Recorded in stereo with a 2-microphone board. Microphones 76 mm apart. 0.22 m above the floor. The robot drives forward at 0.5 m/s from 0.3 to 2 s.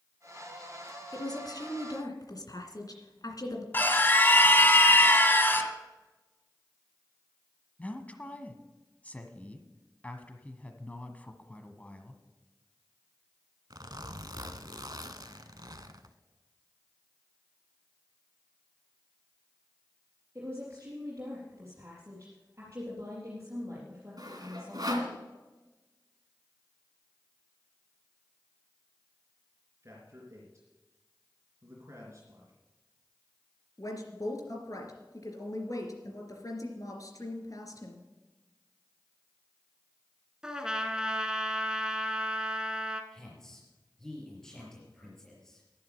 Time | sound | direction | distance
1.1 | a woman speaking | 60° left (ahead or behind) | 2 m
3.7 | a scream | 30° left (ahead or behind) | 1.4 m
7.8 | a woman speaking | 20° left (ahead or behind) | 1.3 m
13.7 | a zipper | 60° right (ahead or behind) | 0.8 m
20.4 | a woman speaking | 30° right (ahead or behind) | 4 m
24.2 | sawing | 55° right (ahead or behind) | 2.5 m
29.8 | a man speaking | 40° right (ahead or behind) | 3.5 m
33.8 | a woman speaking | 50° left (ahead or behind) | 3 m
40.4 | a trumpet | 10° right (ahead or behind) | 1.1 m
43.1 | a woman speaking | 5° left (ahead or behind) | 5 m